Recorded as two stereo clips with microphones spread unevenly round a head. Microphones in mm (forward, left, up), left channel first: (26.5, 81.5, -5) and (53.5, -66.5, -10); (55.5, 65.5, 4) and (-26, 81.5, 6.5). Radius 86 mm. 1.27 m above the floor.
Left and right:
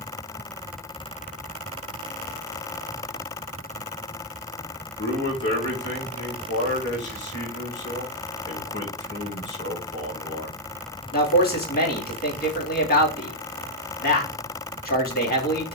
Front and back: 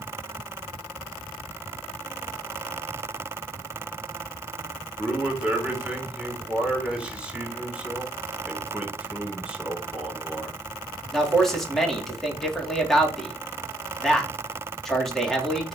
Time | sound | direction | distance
5.0 | a man speaking | 90° left | 4 m
11.1 | a man speaking | 75° left | 3.5 m